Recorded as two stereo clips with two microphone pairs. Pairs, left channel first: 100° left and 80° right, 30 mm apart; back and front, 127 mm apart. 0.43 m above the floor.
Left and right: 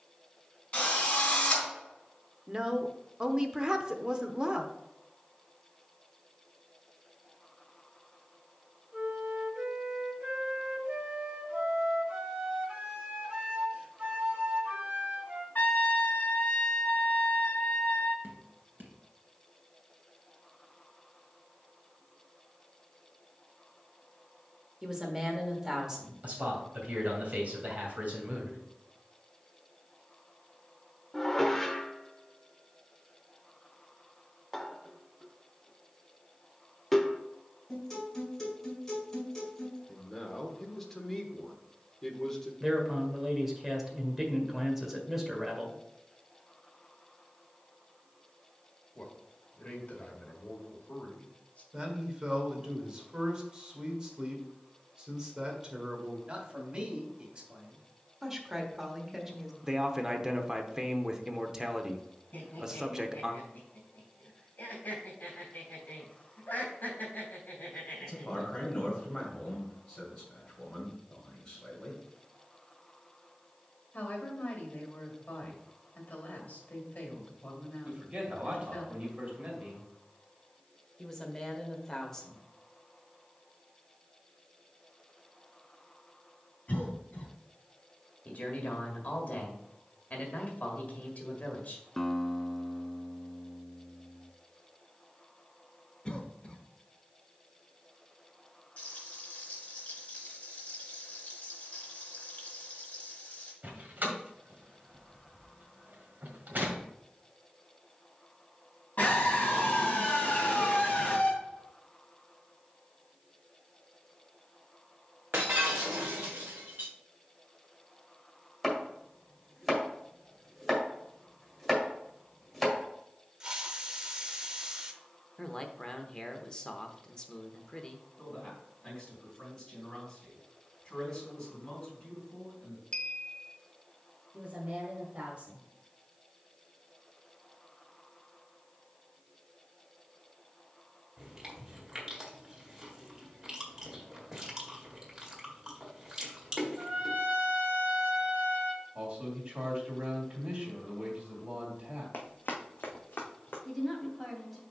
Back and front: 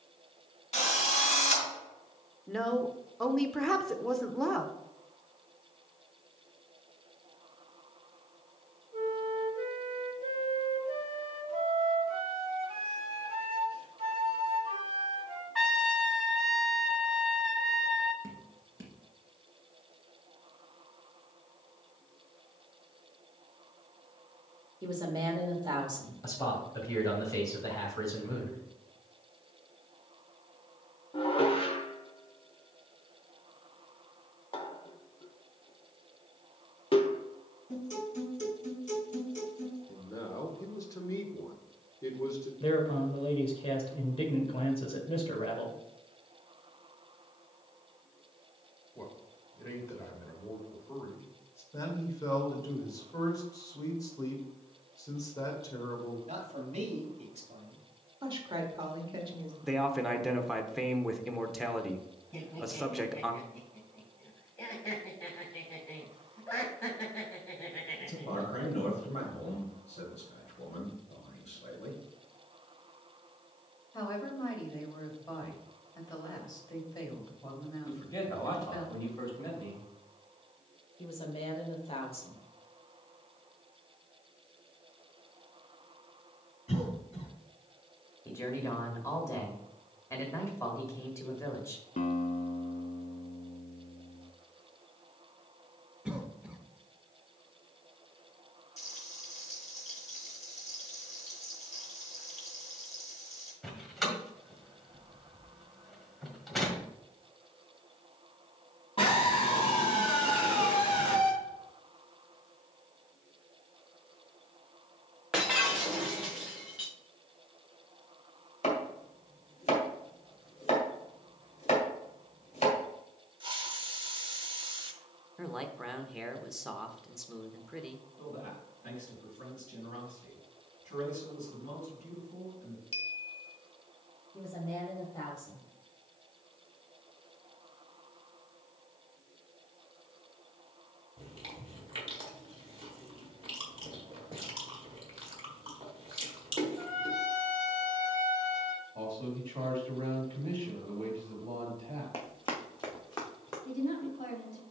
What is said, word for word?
No, only perhaps it wasn't love. A spot appeared on the face of the half-risen moon. And now he was to meet one. It was to... Thereupon the ladies cast indignant glances at Mister Rabble. Well, it ain't that I'm in a mortal hurry. Then he fell into his first sweet sleep since that terrible... Not for me, he exclaimed. Hush, cried Polly, catching his... They often identified fame with immortality, a subject on... It's a far cry north from my home, said the Scotch woman, yawning slightly. However mighty they were of body, at the last they failed upon the mountain. You forget how I talked when you first met me. He was a man in a thousand. He journeyed on all day, and at nightfall he came to a village. Her light brown hair was soft and smooth and pretty. So that, thanks to her friend's generosity, Teresa was the most beautiful and... He was a man in a thousand. Also, he charged a round commission on the wages of lawn tap. We did not require them to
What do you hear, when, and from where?
0.7 s a drill: 150° left, 3.5 m
2.5 s a woman speaking: 95° right, 0.7 m
8.9 s a flute: 40° right, 1.6 m
15.6 s a trumpet: 90° left, 1.0 m
18.2 s dripping: 70° right, 1.8 m
24.8 s a woman speaking: 25° right, 1.4 m
26.2 s a man speaking: 120° right, 2.5 m
31.1 s dishes clattering: 175° left, 0.7 m
37.7 s a guitar: 175° left, 3.5 m
39.9 s a man speaking: 160° left, 1.2 m
42.6 s a man speaking: 160° right, 1.6 m
49.0 s a man speaking: 115° left, 1.8 m
51.7 s a man speaking: 135° right, 1.8 m
56.2 s a man speaking: 30° right, 2 m
58.2 s a woman speaking: 15° right, 1.3 m
59.6 s a man speaking: 85° right, 0.8 m
62.3 s laughter: 115° left, 3 m
68.0 s a man speaking: 160° left, 2.5 m
73.9 s a woman speaking: 125° left, 2 m
77.8 s a man speaking: 125° right, 2.5 m
81.0 s a woman speaking: 170° left, 1.3 m
86.7 s a cough: 140° left, 3 m
88.2 s a man speaking: 115° left, 1.8 m
92.0 s a guitar: straight behind, 0.6 m
96.0 s a cough: 75° left, 0.9 m
98.8 s frying: 145° left, 3 m
103.6 s a door slam: 90° right, 1.6 m
109.0 s a scream: 135° left, 2.5 m
115.3 s breaking glass: 85° right, 1.7 m
118.6 s chopping: straight behind, 1.8 m
123.4 s a hiss: 30° right, 0.8 m
125.4 s a man speaking: 80° left, 0.8 m
128.2 s a man speaking: 160° left, 3.5 m
132.9 s a clink: 150° left, 0.7 m
134.3 s a woman speaking: 125° right, 1.5 m
141.2 s chewing: 30° right, 1.8 m
146.8 s a trumpet: 75° right, 2 m
148.9 s a man speaking: 45° right, 2 m
152.1 s running footsteps: 135° left, 1.5 m; by 153.6 s 115° left, 2 m
153.7 s a woman speaking: 170° right, 2.5 m